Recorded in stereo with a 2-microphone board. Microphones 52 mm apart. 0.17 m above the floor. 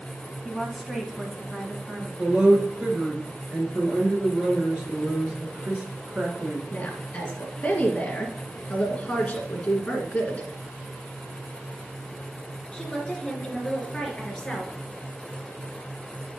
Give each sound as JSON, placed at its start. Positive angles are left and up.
{"t": 0.5, "sound": "a woman speaking", "side_deg": -10, "distance_m": 1.3}
{"t": 2.2, "sound": "a woman speaking", "side_deg": -30, "distance_m": 3.0}
{"t": 6.7, "sound": "a woman speaking", "side_deg": 30, "distance_m": 1.9}
{"t": 12.7, "sound": "a woman speaking", "side_deg": 10, "distance_m": 3.0}